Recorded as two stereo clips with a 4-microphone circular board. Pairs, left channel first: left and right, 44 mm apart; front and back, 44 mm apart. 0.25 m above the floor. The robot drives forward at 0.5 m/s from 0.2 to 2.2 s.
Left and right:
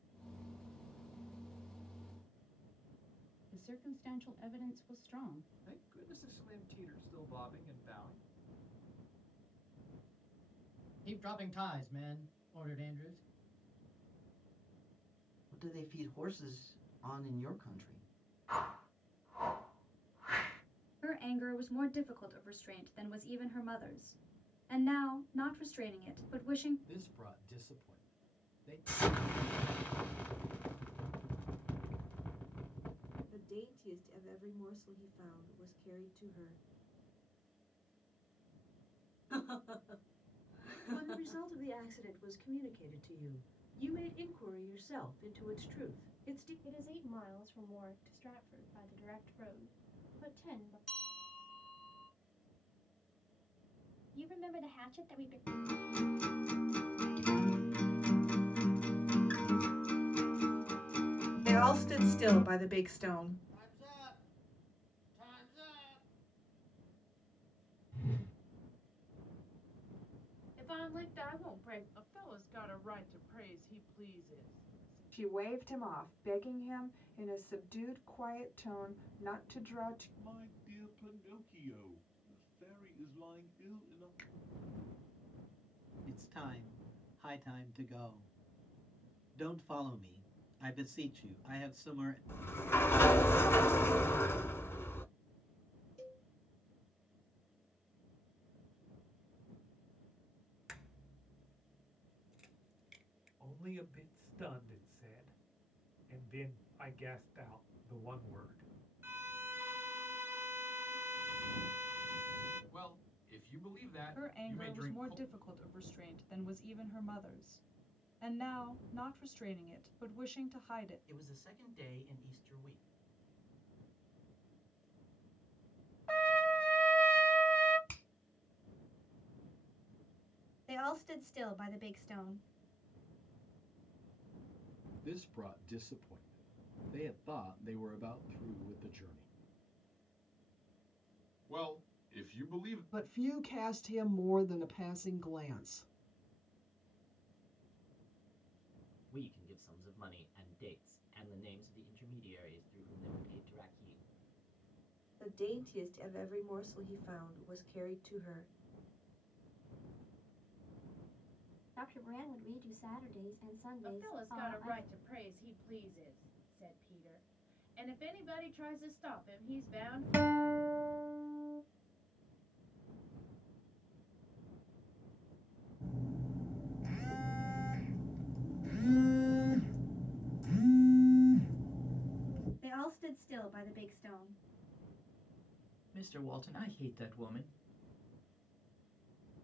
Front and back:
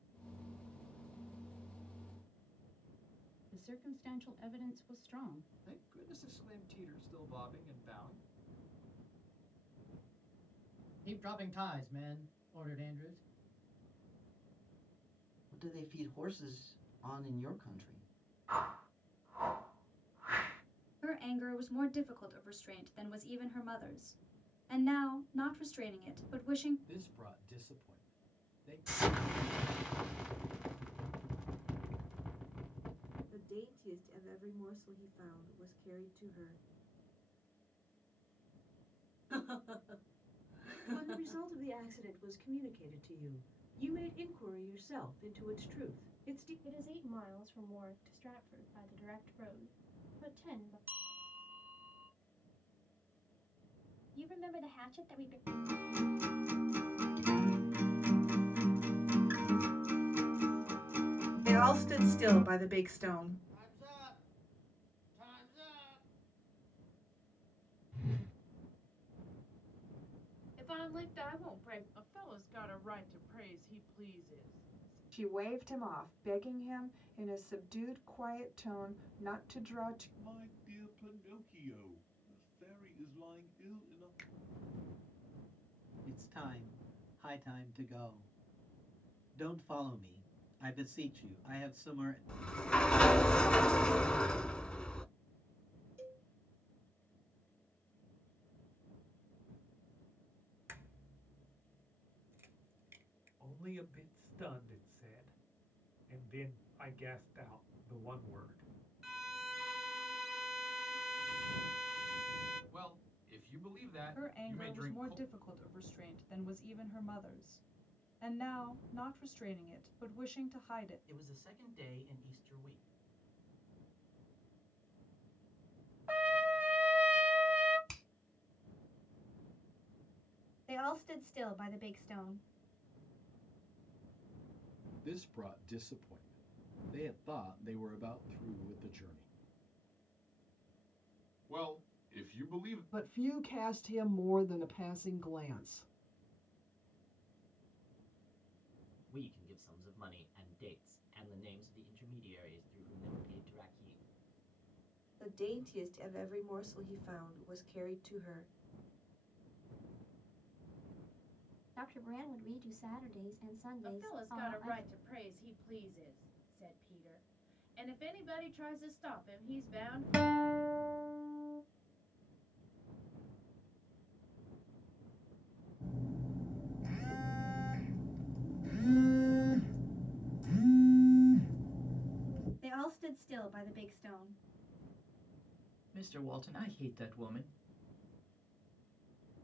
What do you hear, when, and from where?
3.5 s a woman speaking: 135° left, 1.5 m
5.7 s a man speaking: 110° left, 2.0 m
11.1 s a man speaking: 165° left, 2.5 m
15.5 s a man speaking: 140° left, 1.7 m
18.5 s a whoosh: 170° left, 2 m
21.0 s a woman speaking: 85° left, 1.4 m
26.9 s a man speaking: 135° left, 1.3 m
28.9 s an explosion: 115° left, 1.5 m
33.3 s a woman speaking: 165° left, 2.5 m
39.3 s laughter: 140° left, 1.7 m
40.9 s a woman speaking: 175° left, 2.5 m
46.6 s a woman speaking: 120° left, 1.7 m
50.9 s a bell: 175° left, 1.0 m
54.1 s a woman speaking: 145° right, 1.3 m
55.5 s a guitar: 150° left, 0.6 m
61.5 s a woman speaking: 170° left, 2.5 m
63.5 s a man speaking: straight behind, 2 m
67.9 s a whoosh: 130° left, 2 m
70.6 s a woman speaking: 75° left, 1.1 m
72.0 s a woman speaking: 130° left, 1.0 m
75.1 s a woman speaking: 115° left, 1.5 m
80.2 s a man speaking: 130° right, 1.8 m
84.2 s a finger snap: 100° left, 1.0 m
86.1 s a man speaking: 150° right, 1.6 m
92.3 s a sliding door: 70° left, 0.5 m
96.0 s a cowbell: straight behind, 2 m
100.7 s a crack: 170° right, 0.6 m
103.4 s a man speaking: 165° right, 1.4 m
109.0 s a violin: 105° right, 0.5 m
112.7 s a man speaking: 140° left, 2.5 m
114.2 s a woman speaking: 45° left, 1.0 m
121.1 s a man speaking: straight behind, 2 m
126.1 s a trumpet: 140° left, 0.7 m
127.9 s a finger snap: 80° left, 1.0 m
130.7 s a woman speaking: 10° left, 1.0 m
135.0 s a man speaking: 135° right, 1.8 m
141.5 s a man speaking: 175° left, 1.6 m
142.9 s a woman speaking: 15° left, 1.0 m
149.1 s a man speaking: 125° left, 2 m
155.2 s a woman speaking: 110° left, 1.3 m
161.8 s a woman speaking: 115° left, 1.8 m
163.8 s a woman speaking: 115° right, 1.2 m
170.1 s a guitar: 125° right, 0.5 m
175.8 s a phone buzzing: straight behind, 1.7 m
182.6 s a woman speaking: 100° left, 1.6 m
185.9 s a man speaking: 135° left, 1.9 m